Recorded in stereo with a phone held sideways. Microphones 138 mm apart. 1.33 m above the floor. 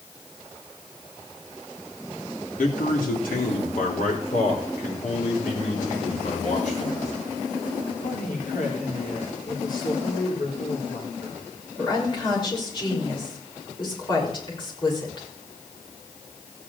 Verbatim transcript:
Victories attained by right thought can only be maintained by watchfulness. Her unconscious genius was quite exquisite.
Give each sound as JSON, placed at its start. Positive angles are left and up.
{"t": 2.6, "sound": "a man speaking", "side_deg": 85, "distance_m": 2.5}
{"t": 8.0, "sound": "a woman speaking", "side_deg": 80, "distance_m": 3.0}
{"t": 11.8, "sound": "a woman speaking", "side_deg": 35, "distance_m": 5.0}